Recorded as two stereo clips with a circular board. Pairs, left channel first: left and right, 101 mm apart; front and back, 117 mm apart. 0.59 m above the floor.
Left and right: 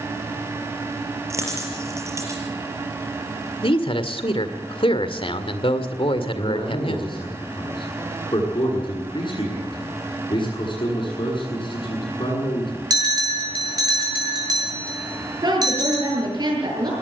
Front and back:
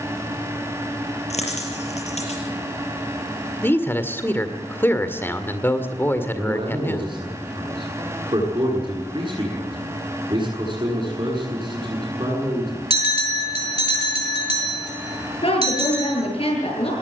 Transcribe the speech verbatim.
These had a sweeter, clearer sound than those the boys had heard at news. For according to the pre-student, this Costello's first institute primary. Tried the first time the camp at lunch.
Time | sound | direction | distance
1.3 | a dropped coin | 25° right | 5.5 m
3.6 | a man speaking | 70° left | 1.9 m
6.3 | a man speaking | 130° left | 8.5 m
12.9 | a bell | 140° right | 8 m
15.4 | a woman speaking | 40° right | 9 m